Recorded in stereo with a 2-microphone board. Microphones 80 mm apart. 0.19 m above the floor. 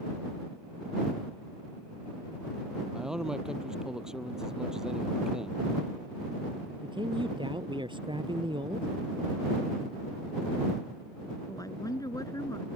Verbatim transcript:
I honor my country's public servants as much as anyone can. Can you doubt we are scrapping the old? Oh, I wonder what her mind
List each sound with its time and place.
2.9 s a man speaking: 10° right (ahead or behind)
6.8 s a man speaking: 70° right (ahead or behind)
11.5 s a woman speaking: 45° left (ahead or behind)